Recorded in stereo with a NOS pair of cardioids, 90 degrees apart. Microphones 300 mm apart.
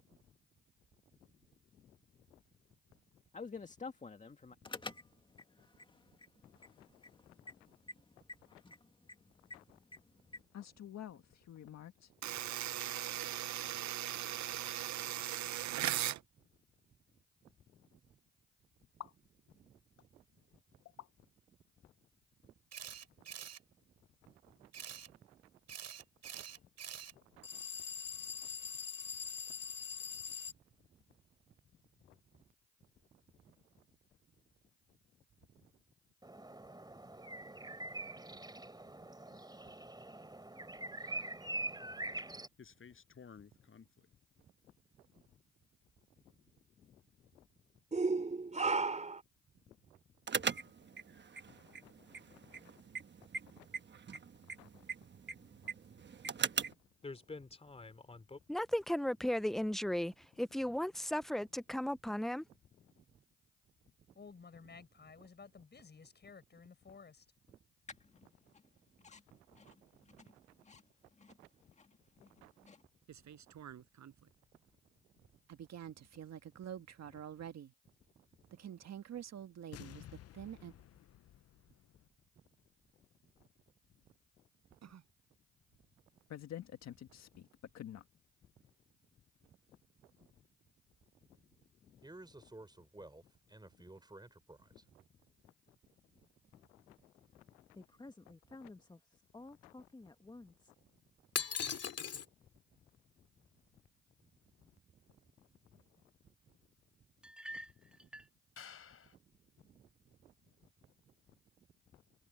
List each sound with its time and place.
3.3 s a man speaking: 25° left
4.7 s an alarm: 15° left
10.5 s a woman speaking: 60° left
12.2 s a buzzer: 65° right
19.0 s a pop: 55° left
22.7 s a camera shutter: 60° right
27.4 s a bell: 40° left
36.2 s a bird: 15° right
42.6 s a man speaking: 45° left
47.9 s a shout: 25° right
50.3 s an alarm: 40° right
57.0 s a man speaking: 20° left
58.5 s a woman speaking: straight ahead
64.2 s a woman speaking: 35° left
67.9 s a squeak: 25° left
73.1 s a man speaking: 65° right
75.5 s a woman speaking: 60° right
79.7 s an explosion: 55° left
84.8 s a cough: 60° right
86.3 s a man speaking: 60° left
92.0 s a man speaking: 15° right
97.7 s a woman speaking: 15° left
101.3 s breaking glass: 55° left
107.2 s a clink: 5° right
108.6 s a clap: 50° left